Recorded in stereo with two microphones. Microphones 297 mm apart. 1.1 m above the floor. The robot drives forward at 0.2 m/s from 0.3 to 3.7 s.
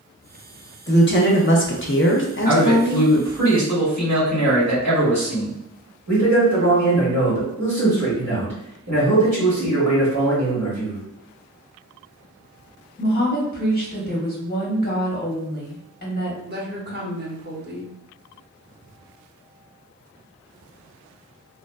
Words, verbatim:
The Lieutenant of Musketeers? Out of it flew the prettiest little female canary that ever was seen. We picked up at the wrong end, I know, but we'll soon straighten it out. And I hope that you will see your way to falling in with our view. Muhammad preached that there was one God only, and that... Let her come then, Poldy.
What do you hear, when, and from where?
0.9 s a woman speaking: 35° left (ahead or behind), 0.5 m
2.5 s a man speaking: 70° right (ahead or behind), 1.6 m; by 5.5 s 60° right (ahead or behind), 1.7 m
6.1 s a man speaking: 60° right (ahead or behind), 1.8 m
13.0 s a woman speaking: 30° left (ahead or behind), 1.2 m
16.5 s a woman speaking: 30° right (ahead or behind), 0.8 m